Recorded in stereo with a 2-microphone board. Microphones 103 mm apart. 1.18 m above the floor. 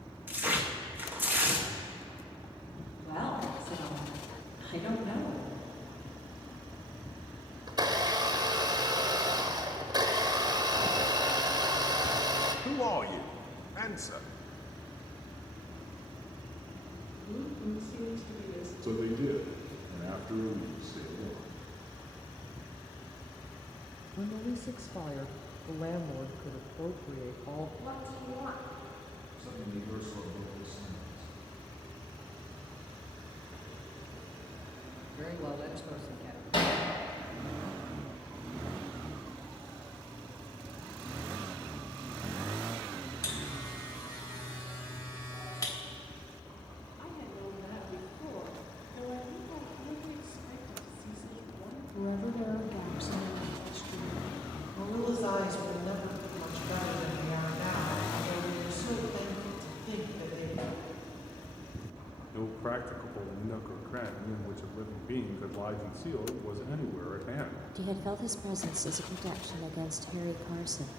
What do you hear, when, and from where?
0.3 s tearing paper: 20° right (ahead or behind), 1.1 m
3.0 s a woman speaking: 65° left (ahead or behind), 3 m
7.7 s a blender: 40° right (ahead or behind), 1.2 m
12.7 s a man speaking: 30° left (ahead or behind), 0.6 m
17.2 s a woman speaking: 25° left (ahead or behind), 1.6 m
18.8 s a man speaking: 35° right (ahead or behind), 1.0 m
24.2 s a woman speaking: 25° left (ahead or behind), 0.6 m
27.8 s a woman speaking: 20° left (ahead or behind), 2.5 m
29.4 s a man speaking: 15° right (ahead or behind), 2.5 m
35.2 s a man speaking: 5° right (ahead or behind), 1.2 m
36.5 s hammering: 60° left (ahead or behind), 3 m
43.2 s a buzzer: 35° left (ahead or behind), 1.5 m
47.0 s a woman speaking: 45° left (ahead or behind), 1.8 m
51.9 s a woman speaking: 70° left (ahead or behind), 1.4 m
54.7 s a woman speaking: 75° left (ahead or behind), 3 m
60.6 s a snare drum: 25° left (ahead or behind), 3 m
62.3 s a man speaking: 25° left (ahead or behind), 1.0 m
67.8 s a woman speaking: 40° right (ahead or behind), 0.5 m